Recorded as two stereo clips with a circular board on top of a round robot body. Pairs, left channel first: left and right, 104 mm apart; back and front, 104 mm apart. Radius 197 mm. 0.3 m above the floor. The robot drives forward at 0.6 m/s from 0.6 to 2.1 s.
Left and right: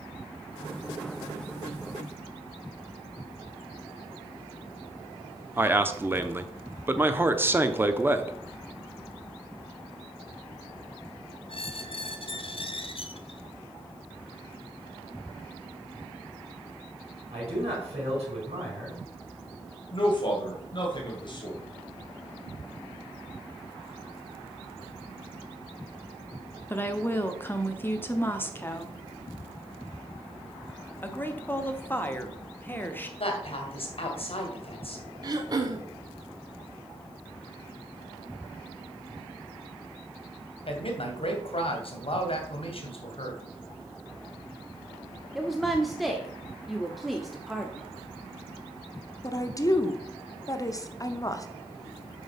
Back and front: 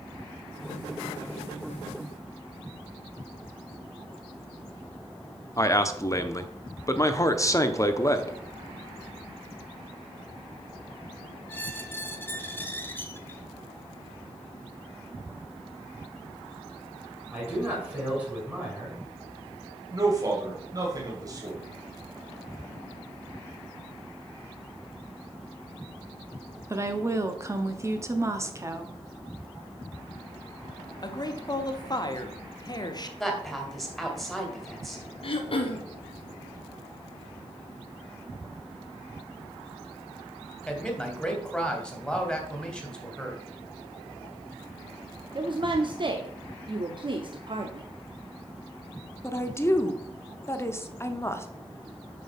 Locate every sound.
5.6 s a man speaking: 145° right, 1.0 m
11.5 s a squeak: 110° left, 1.1 m
17.3 s a man speaking: 80° right, 5 m
19.9 s a man speaking: 55° left, 2 m
26.7 s a woman speaking: 35° left, 1.2 m
31.0 s a man speaking: 155° left, 1.4 m
33.2 s a woman speaking: 90° left, 2.5 m
35.2 s throat clearing: 145° right, 0.8 m
40.7 s a man speaking: 95° left, 2 m
45.4 s a woman speaking: straight ahead, 1.1 m
49.2 s a woman speaking: 125° left, 1.1 m